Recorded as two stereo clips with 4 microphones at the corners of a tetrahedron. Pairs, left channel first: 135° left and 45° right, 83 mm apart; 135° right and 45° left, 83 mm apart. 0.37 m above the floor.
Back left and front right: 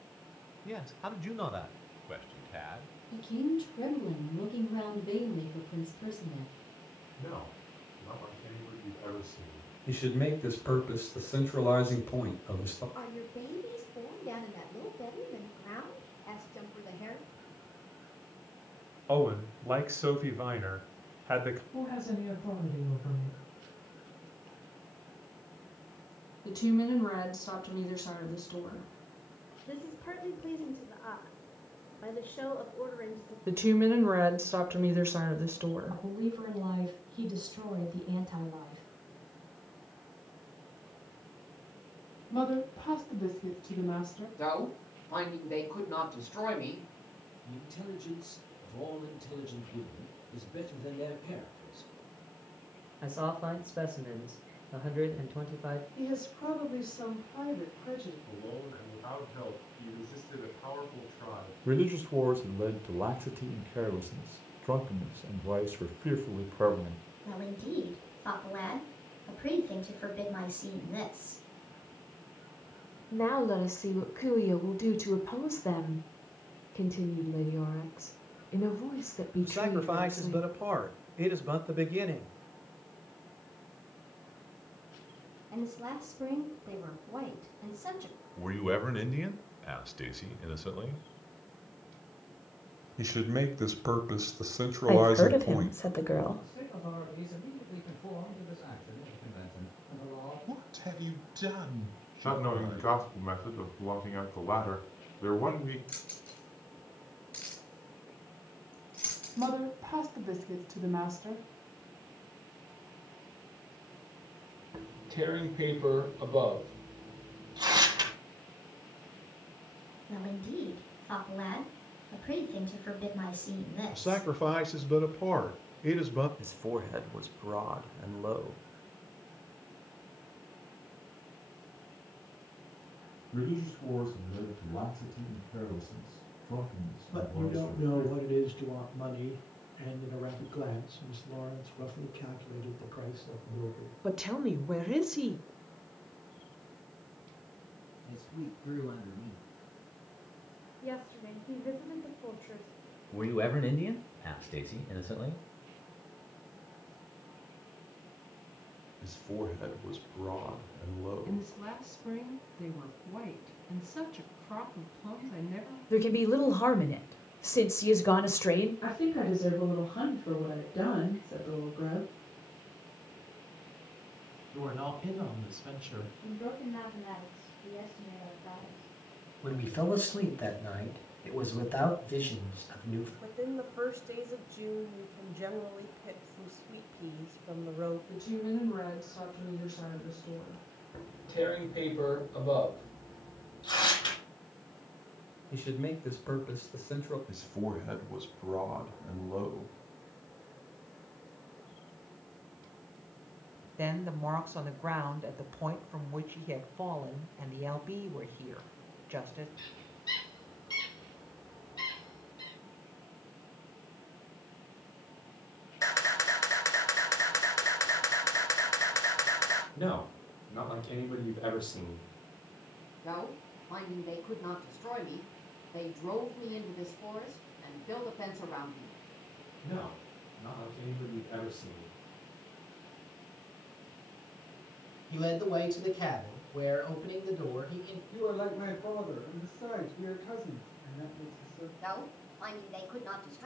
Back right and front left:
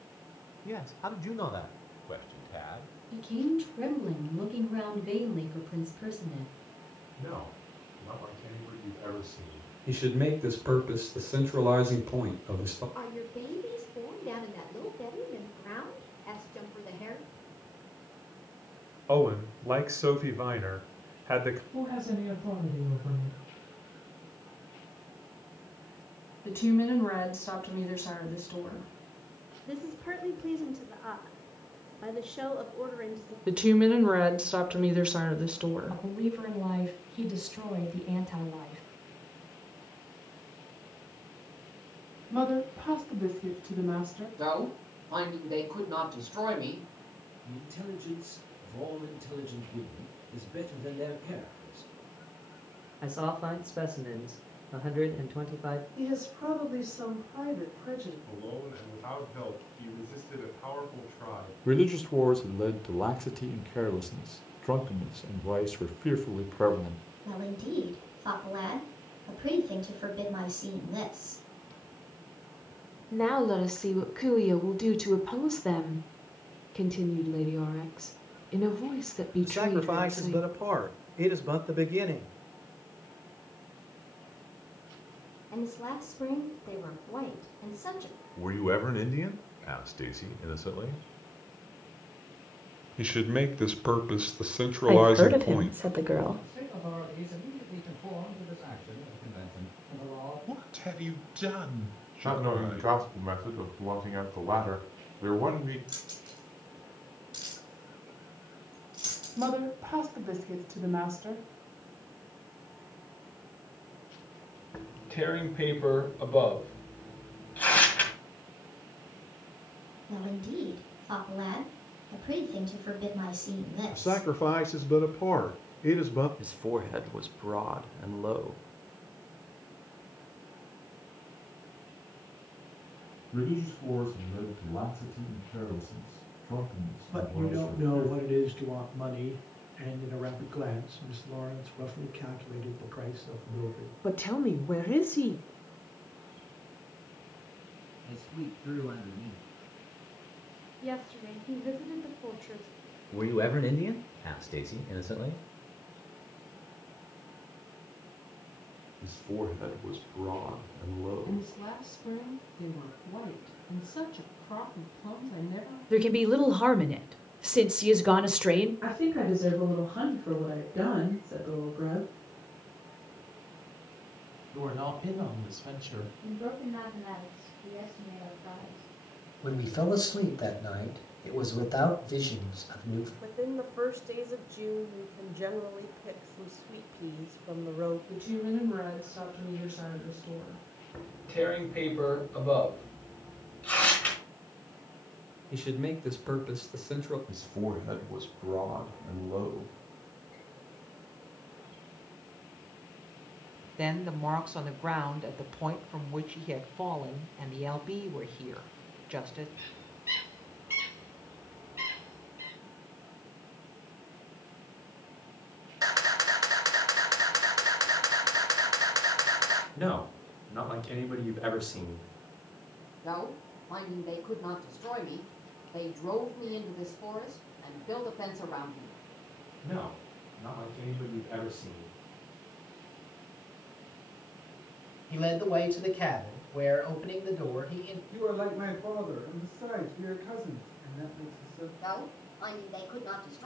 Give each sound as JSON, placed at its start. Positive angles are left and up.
{"t": 0.7, "sound": "a man speaking", "azimuth_deg": -155, "distance_m": 0.9}
{"t": 3.1, "sound": "a woman speaking", "azimuth_deg": 125, "distance_m": 4.5}
{"t": 7.2, "sound": "a man speaking", "azimuth_deg": 80, "distance_m": 6.5}
{"t": 9.9, "sound": "a man speaking", "azimuth_deg": 85, "distance_m": 1.8}
{"t": 12.9, "sound": "a woman speaking", "azimuth_deg": 165, "distance_m": 1.7}
{"t": 19.1, "sound": "a man speaking", "azimuth_deg": 0, "distance_m": 1.3}
{"t": 21.7, "sound": "a woman speaking", "azimuth_deg": 75, "distance_m": 6.0}
{"t": 26.4, "sound": "a woman speaking", "azimuth_deg": 165, "distance_m": 3.0}
{"t": 29.7, "sound": "a woman speaking", "azimuth_deg": 110, "distance_m": 1.0}
{"t": 33.5, "sound": "a woman speaking", "azimuth_deg": -20, "distance_m": 1.2}
{"t": 35.9, "sound": "a woman speaking", "azimuth_deg": -35, "distance_m": 3.5}
{"t": 42.3, "sound": "a woman speaking", "azimuth_deg": 115, "distance_m": 6.0}
{"t": 44.4, "sound": "a woman speaking", "azimuth_deg": 80, "distance_m": 5.0}
{"t": 47.5, "sound": "a man speaking", "azimuth_deg": 100, "distance_m": 5.0}
{"t": 53.0, "sound": "a man speaking", "azimuth_deg": -5, "distance_m": 1.3}
{"t": 56.0, "sound": "a woman speaking", "azimuth_deg": 100, "distance_m": 6.5}
{"t": 58.3, "sound": "a man speaking", "azimuth_deg": 155, "distance_m": 4.0}
{"t": 61.6, "sound": "a man speaking", "azimuth_deg": -60, "distance_m": 1.1}
{"t": 67.2, "sound": "a woman speaking", "azimuth_deg": 70, "distance_m": 5.5}
{"t": 73.1, "sound": "a woman speaking", "azimuth_deg": 145, "distance_m": 1.0}
{"t": 79.4, "sound": "a man speaking", "azimuth_deg": 5, "distance_m": 1.2}
{"t": 85.5, "sound": "a woman speaking", "azimuth_deg": -95, "distance_m": 1.8}
{"t": 88.4, "sound": "a man speaking", "azimuth_deg": -135, "distance_m": 1.0}
{"t": 93.0, "sound": "a man speaking", "azimuth_deg": -25, "distance_m": 1.1}
{"t": 94.9, "sound": "a woman speaking", "azimuth_deg": 95, "distance_m": 1.1}
{"t": 96.4, "sound": "a man speaking", "azimuth_deg": 110, "distance_m": 3.5}
{"t": 100.5, "sound": "a man speaking", "azimuth_deg": -30, "distance_m": 1.7}
{"t": 102.2, "sound": "a man speaking", "azimuth_deg": 80, "distance_m": 2.5}
{"t": 105.9, "sound": "keys jangling", "azimuth_deg": 65, "distance_m": 4.5}
{"t": 109.4, "sound": "a woman speaking", "azimuth_deg": -5, "distance_m": 2.5}
{"t": 114.7, "sound": "tearing paper", "azimuth_deg": -65, "distance_m": 1.9}
{"t": 120.1, "sound": "a woman speaking", "azimuth_deg": 65, "distance_m": 4.5}
{"t": 123.9, "sound": "a man speaking", "azimuth_deg": -135, "distance_m": 0.9}
{"t": 126.4, "sound": "a man speaking", "azimuth_deg": -15, "distance_m": 0.9}
{"t": 133.3, "sound": "a man speaking", "azimuth_deg": 165, "distance_m": 3.5}
{"t": 137.1, "sound": "a man speaking", "azimuth_deg": 120, "distance_m": 5.5}
{"t": 144.0, "sound": "a woman speaking", "azimuth_deg": -120, "distance_m": 0.8}
{"t": 148.1, "sound": "a man speaking", "azimuth_deg": 140, "distance_m": 5.0}
{"t": 150.8, "sound": "a woman speaking", "azimuth_deg": 125, "distance_m": 1.4}
{"t": 153.1, "sound": "a man speaking", "azimuth_deg": -170, "distance_m": 1.1}
{"t": 159.0, "sound": "a man speaking", "azimuth_deg": 50, "distance_m": 1.5}
{"t": 161.2, "sound": "a woman speaking", "azimuth_deg": -130, "distance_m": 2.5}
{"t": 165.9, "sound": "a woman speaking", "azimuth_deg": 115, "distance_m": 1.0}
{"t": 168.8, "sound": "a woman speaking", "azimuth_deg": 100, "distance_m": 4.5}
{"t": 174.5, "sound": "a woman speaking", "azimuth_deg": 30, "distance_m": 3.0}
{"t": 176.2, "sound": "a woman speaking", "azimuth_deg": 85, "distance_m": 5.0}
{"t": 179.4, "sound": "a man speaking", "azimuth_deg": -160, "distance_m": 2.5}
{"t": 183.2, "sound": "a woman speaking", "azimuth_deg": 0, "distance_m": 1.3}
{"t": 188.1, "sound": "a woman speaking", "azimuth_deg": 105, "distance_m": 2.5}
{"t": 190.9, "sound": "tearing paper", "azimuth_deg": 150, "distance_m": 4.0}
{"t": 195.5, "sound": "a man speaking", "azimuth_deg": 115, "distance_m": 1.2}
{"t": 197.3, "sound": "a man speaking", "azimuth_deg": 40, "distance_m": 1.6}
{"t": 203.8, "sound": "a woman speaking", "azimuth_deg": -20, "distance_m": 1.2}
{"t": 209.6, "sound": "a bird", "azimuth_deg": 100, "distance_m": 4.0}
{"t": 215.8, "sound": "a camera shutter", "azimuth_deg": 85, "distance_m": 1.1}
{"t": 219.8, "sound": "a man speaking", "azimuth_deg": 135, "distance_m": 4.5}
{"t": 223.0, "sound": "a woman speaking", "azimuth_deg": 175, "distance_m": 2.5}
{"t": 229.6, "sound": "a man speaking", "azimuth_deg": 130, "distance_m": 4.5}
{"t": 235.1, "sound": "a man speaking", "azimuth_deg": 155, "distance_m": 4.0}
{"t": 238.1, "sound": "a man speaking", "azimuth_deg": 100, "distance_m": 5.5}
{"t": 241.8, "sound": "a woman speaking", "azimuth_deg": -145, "distance_m": 2.5}